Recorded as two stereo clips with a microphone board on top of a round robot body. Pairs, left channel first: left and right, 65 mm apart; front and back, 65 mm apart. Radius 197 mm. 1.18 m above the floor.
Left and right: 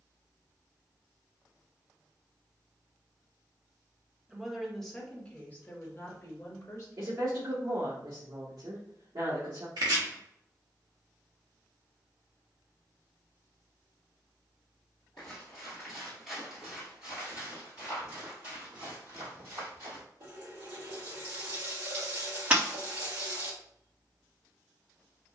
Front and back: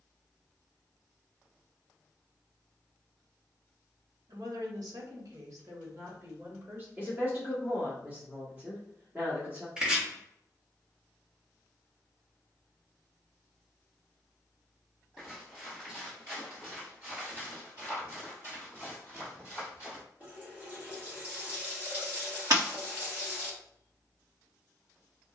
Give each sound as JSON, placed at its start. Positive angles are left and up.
{"t": 4.3, "sound": "a woman speaking", "azimuth_deg": -170, "distance_m": 1.1}
{"t": 7.0, "sound": "a woman speaking", "azimuth_deg": -115, "distance_m": 1.3}
{"t": 9.8, "sound": "chopping", "azimuth_deg": -100, "distance_m": 1.0}
{"t": 15.2, "sound": "footsteps", "azimuth_deg": 140, "distance_m": 1.4}
{"t": 20.2, "sound": "a running tap", "azimuth_deg": -115, "distance_m": 1.7}
{"t": 22.5, "sound": "breaking glass", "azimuth_deg": -160, "distance_m": 1.7}